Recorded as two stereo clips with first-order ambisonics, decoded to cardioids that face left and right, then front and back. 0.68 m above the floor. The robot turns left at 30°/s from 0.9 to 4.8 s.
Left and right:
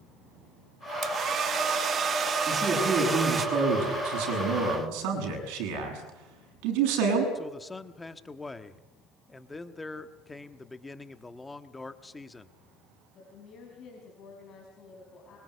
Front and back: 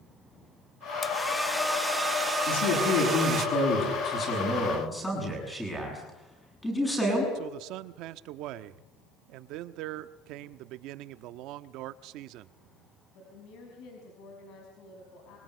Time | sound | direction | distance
1.0 | a hair dryer | 80° right | 0.8 m
2.5 | a man speaking | 15° right | 8 m
7.3 | a man speaking | 165° left | 1.1 m
13.2 | a woman speaking | 35° left | 5 m